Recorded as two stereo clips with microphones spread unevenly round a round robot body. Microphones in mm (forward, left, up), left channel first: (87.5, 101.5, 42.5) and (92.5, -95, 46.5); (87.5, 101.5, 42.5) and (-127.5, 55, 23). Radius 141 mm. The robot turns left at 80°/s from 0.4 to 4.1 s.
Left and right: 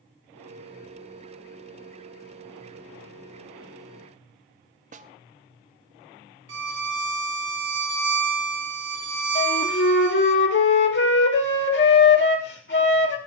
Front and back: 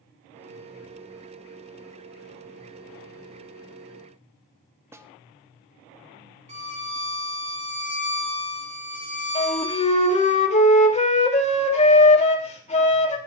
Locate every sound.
4.9 s a snare drum: 105° right, 0.6 m
6.5 s a violin: 110° right, 1.3 m
9.3 s a flute: 70° left, 3 m